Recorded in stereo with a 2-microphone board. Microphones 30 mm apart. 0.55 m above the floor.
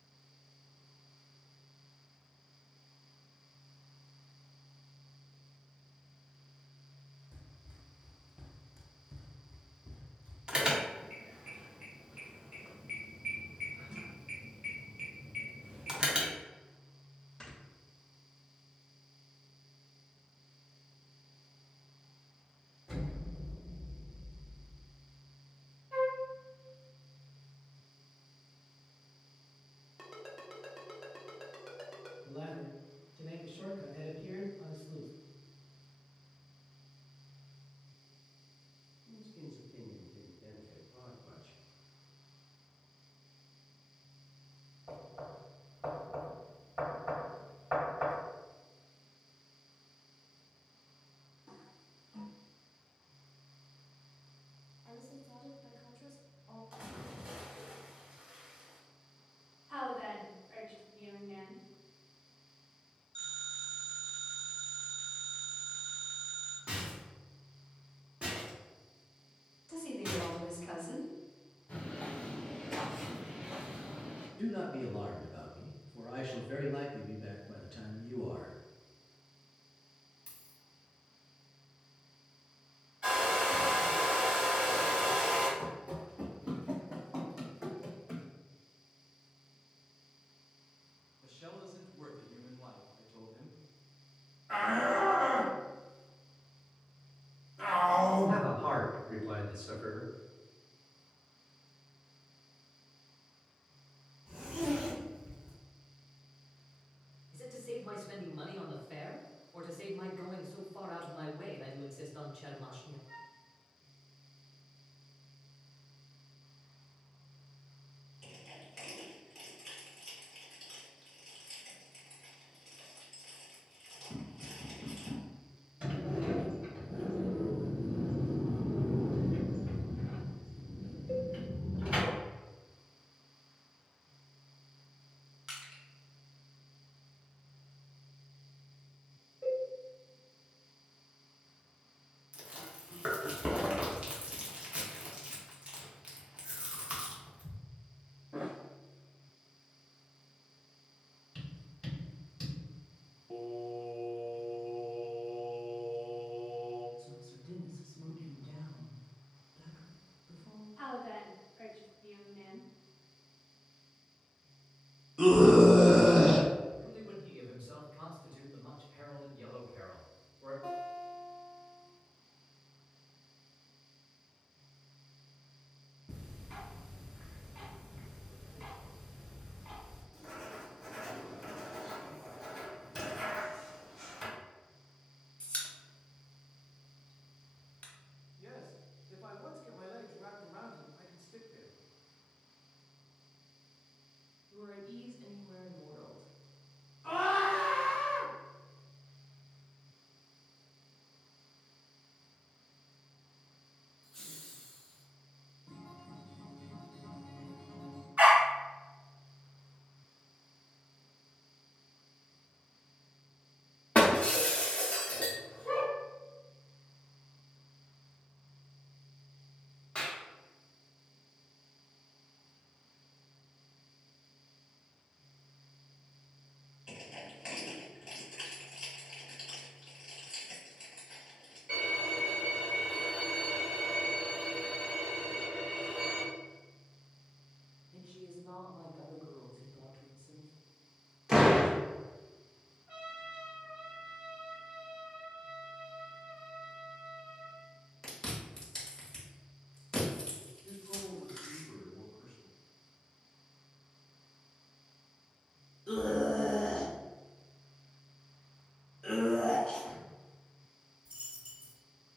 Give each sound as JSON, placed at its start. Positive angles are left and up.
{"t": 7.3, "sound": "running footsteps", "side_deg": -50, "distance_m": 1.1}
{"t": 10.5, "sound": "an alarm", "side_deg": -30, "distance_m": 0.6}
{"t": 17.4, "sound": "snoring", "side_deg": 25, "distance_m": 0.7}
{"t": 22.9, "sound": "an explosion", "side_deg": -10, "distance_m": 1.1}
{"t": 25.9, "sound": "a flute", "side_deg": -60, "distance_m": 1.1}
{"t": 30.0, "sound": "a ringtone", "side_deg": -10, "distance_m": 0.5}
{"t": 32.2, "sound": "a man speaking", "side_deg": -25, "distance_m": 1.6}
{"t": 39.1, "sound": "a man speaking", "side_deg": 5, "distance_m": 0.9}
{"t": 44.9, "sound": "knocking", "side_deg": -55, "distance_m": 1.6}
{"t": 51.5, "sound": "a toilet flushing", "side_deg": -50, "distance_m": 1.0}
{"t": 54.9, "sound": "a woman speaking", "side_deg": 20, "distance_m": 0.8}
{"t": 56.7, "sound": "a splash", "side_deg": -35, "distance_m": 0.8}
{"t": 59.7, "sound": "a woman speaking", "side_deg": -40, "distance_m": 1.3}
{"t": 63.1, "sound": "a phone ringing", "side_deg": 30, "distance_m": 0.6}
{"t": 66.7, "sound": "a rattle", "side_deg": -40, "distance_m": 1.3}
{"t": 69.7, "sound": "a woman speaking", "side_deg": 20, "distance_m": 1.2}
{"t": 71.7, "sound": "footsteps", "side_deg": 60, "distance_m": 1.0}
{"t": 74.4, "sound": "a man speaking", "side_deg": 15, "distance_m": 0.6}
{"t": 80.3, "sound": "a dropped coin", "side_deg": -40, "distance_m": 0.9}
{"t": 83.0, "sound": "a hair dryer", "side_deg": -45, "distance_m": 1.8}
{"t": 85.6, "sound": "running footsteps", "side_deg": -65, "distance_m": 1.3}
{"t": 91.2, "sound": "a man speaking", "side_deg": -10, "distance_m": 0.7}
{"t": 94.5, "sound": "a shout", "side_deg": 5, "distance_m": 1.1}
{"t": 98.3, "sound": "a man speaking", "side_deg": -35, "distance_m": 1.2}
{"t": 104.3, "sound": "a zipper", "side_deg": -40, "distance_m": 1.5}
{"t": 107.3, "sound": "a man speaking", "side_deg": -15, "distance_m": 1.0}
{"t": 113.1, "sound": "a flute", "side_deg": -60, "distance_m": 1.1}
{"t": 118.2, "sound": "crushing", "side_deg": 0, "distance_m": 1.8}
{"t": 124.1, "sound": "tapping", "side_deg": -20, "distance_m": 1.2}
{"t": 125.8, "sound": "a sliding door", "side_deg": -50, "distance_m": 1.8}
{"t": 131.1, "sound": "a cowbell", "side_deg": 30, "distance_m": 0.8}
{"t": 135.5, "sound": "crushing", "side_deg": -15, "distance_m": 0.8}
{"t": 139.4, "sound": "a cowbell", "side_deg": -35, "distance_m": 1.1}
{"t": 142.3, "sound": "chewing", "side_deg": -45, "distance_m": 0.7}
{"t": 148.3, "sound": "a thud", "side_deg": -40, "distance_m": 0.6}
{"t": 151.3, "sound": "tapping", "side_deg": 10, "distance_m": 1.8}
{"t": 153.3, "sound": "singing", "side_deg": -5, "distance_m": 0.5}
{"t": 157.0, "sound": "a woman speaking", "side_deg": 15, "distance_m": 0.9}
{"t": 160.8, "sound": "a woman speaking", "side_deg": 40, "distance_m": 0.8}
{"t": 165.2, "sound": "a scream", "side_deg": -20, "distance_m": 0.9}
{"t": 166.8, "sound": "a man speaking", "side_deg": -60, "distance_m": 1.2}
{"t": 170.6, "sound": "a guitar", "side_deg": 35, "distance_m": 1.2}
{"t": 176.1, "sound": "ticking", "side_deg": 0, "distance_m": 1.1}
{"t": 180.1, "sound": "writing", "side_deg": 5, "distance_m": 1.9}
{"t": 185.4, "sound": "a pop", "side_deg": 55, "distance_m": 0.6}
{"t": 188.4, "sound": "a man speaking", "side_deg": 0, "distance_m": 0.7}
{"t": 194.5, "sound": "a woman speaking", "side_deg": -55, "distance_m": 1.7}
{"t": 197.0, "sound": "a scream", "side_deg": 45, "distance_m": 1.2}
{"t": 204.0, "sound": "laughter", "side_deg": 10, "distance_m": 0.9}
{"t": 205.7, "sound": "a guitar", "side_deg": 20, "distance_m": 0.7}
{"t": 208.2, "sound": "a dog barking", "side_deg": -65, "distance_m": 0.8}
{"t": 213.9, "sound": "breaking glass", "side_deg": 55, "distance_m": 0.6}
{"t": 219.9, "sound": "a clap", "side_deg": 35, "distance_m": 0.6}
{"t": 226.9, "sound": "crushing", "side_deg": -35, "distance_m": 1.4}
{"t": 231.7, "sound": "a violin", "side_deg": -40, "distance_m": 1.8}
{"t": 237.9, "sound": "a woman speaking", "side_deg": -40, "distance_m": 1.7}
{"t": 241.3, "sound": "a door slam", "side_deg": -20, "distance_m": 0.7}
{"t": 242.9, "sound": "a trumpet", "side_deg": -45, "distance_m": 1.6}
{"t": 248.0, "sound": "chewing", "side_deg": 25, "distance_m": 1.0}
{"t": 250.6, "sound": "a man speaking", "side_deg": 25, "distance_m": 1.0}
{"t": 255.9, "sound": "a scream", "side_deg": 25, "distance_m": 0.6}
{"t": 261.1, "sound": "a dropped coin", "side_deg": -60, "distance_m": 1.3}